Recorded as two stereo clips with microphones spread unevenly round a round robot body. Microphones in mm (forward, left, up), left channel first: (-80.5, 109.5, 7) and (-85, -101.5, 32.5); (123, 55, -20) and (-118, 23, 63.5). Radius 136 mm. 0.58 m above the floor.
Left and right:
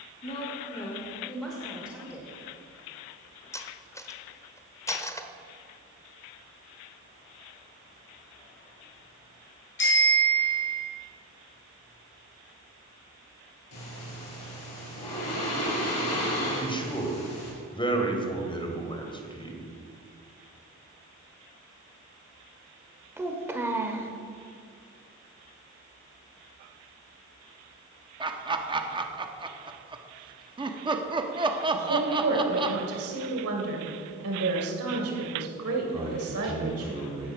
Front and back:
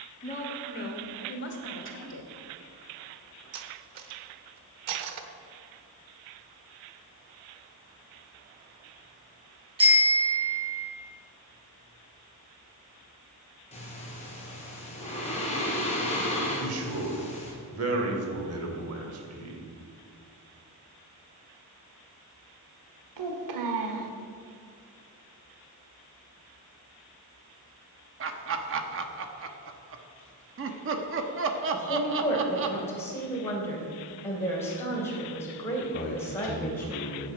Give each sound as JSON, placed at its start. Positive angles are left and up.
{"t": 0.2, "sound": "a woman speaking", "azimuth_deg": 40, "distance_m": 1.6}
{"t": 3.5, "sound": "cutlery clinking", "azimuth_deg": 165, "distance_m": 1.3}
{"t": 9.8, "sound": "a bicycle bell", "azimuth_deg": 115, "distance_m": 4.0}
{"t": 13.7, "sound": "breathing", "azimuth_deg": 75, "distance_m": 5.0}
{"t": 16.5, "sound": "a man speaking", "azimuth_deg": 155, "distance_m": 3.0}
{"t": 23.2, "sound": "a child speaking", "azimuth_deg": -170, "distance_m": 1.8}
{"t": 28.2, "sound": "laughter", "azimuth_deg": -150, "distance_m": 1.3}
{"t": 31.7, "sound": "a woman speaking", "azimuth_deg": -65, "distance_m": 2.5}
{"t": 35.9, "sound": "a man speaking", "azimuth_deg": -20, "distance_m": 1.1}